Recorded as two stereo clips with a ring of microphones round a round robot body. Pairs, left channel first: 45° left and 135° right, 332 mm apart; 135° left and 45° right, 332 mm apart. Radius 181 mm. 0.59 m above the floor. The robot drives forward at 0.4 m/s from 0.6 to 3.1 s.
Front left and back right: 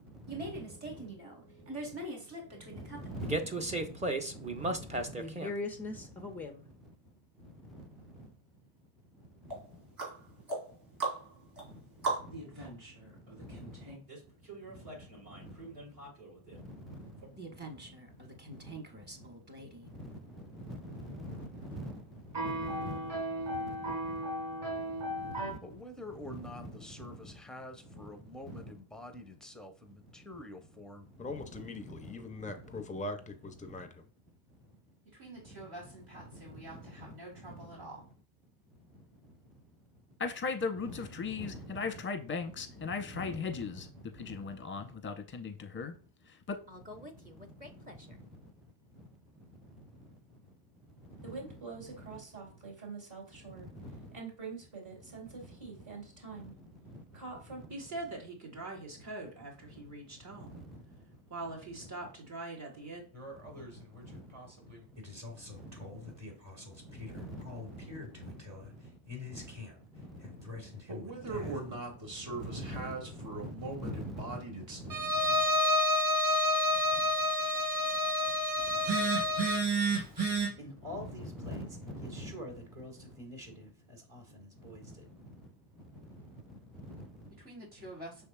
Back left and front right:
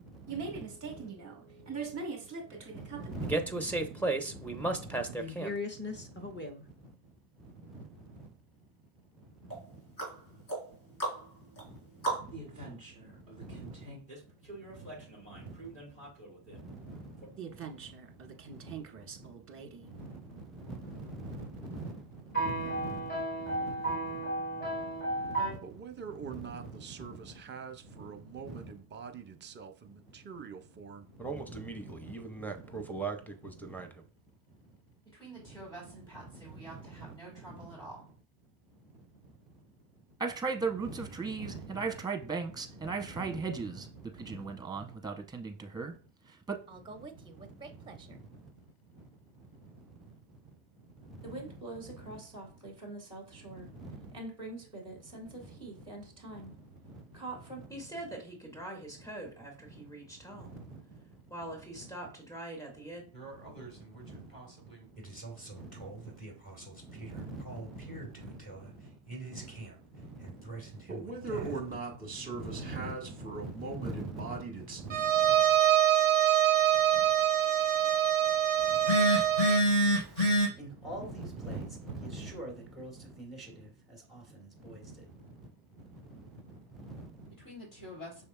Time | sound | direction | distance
0.3 | a woman speaking | 75° right | 2 m
3.2 | a man speaking | 150° right | 0.7 m
5.2 | a woman speaking | 125° left | 0.9 m
9.5 | ticking | 165° left | 2.5 m
12.3 | a woman speaking | 120° right | 2.5 m
14.1 | a man speaking | 155° right | 3 m
17.4 | a woman speaking | 85° right | 1.1 m
22.3 | a piano | 165° right | 1.7 m
25.6 | a man speaking | 40° right | 0.6 m
31.2 | a man speaking | 60° left | 0.6 m
35.0 | a woman speaking | 150° right | 3 m
40.2 | a man speaking | 25° left | 0.7 m
46.7 | a woman speaking | 105° right | 0.7 m
51.2 | a woman speaking | 120° right | 2.5 m
57.7 | a woman speaking | 150° right | 1.4 m
63.1 | a man speaking | 175° right | 3 m
65.0 | a man speaking | 165° right | 2.5 m
70.9 | a man speaking | 110° right | 1.5 m
74.9 | a violin | 110° right | 0.6 m
78.6 | a phone buzzing | 160° left | 3.5 m
80.6 | a man speaking | 135° right | 2 m
87.3 | a woman speaking | 160° left | 3 m